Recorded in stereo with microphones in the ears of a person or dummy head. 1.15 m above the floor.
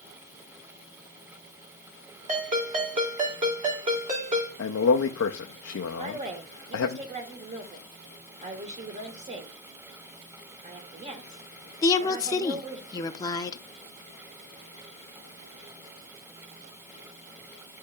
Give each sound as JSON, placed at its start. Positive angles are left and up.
{"t": 2.3, "sound": "a ringtone", "side_deg": -45, "distance_m": 2.5}
{"t": 4.6, "sound": "a man speaking", "side_deg": 70, "distance_m": 0.7}
{"t": 6.0, "sound": "a woman speaking", "side_deg": -35, "distance_m": 1.4}
{"t": 11.8, "sound": "a woman speaking", "side_deg": 25, "distance_m": 0.7}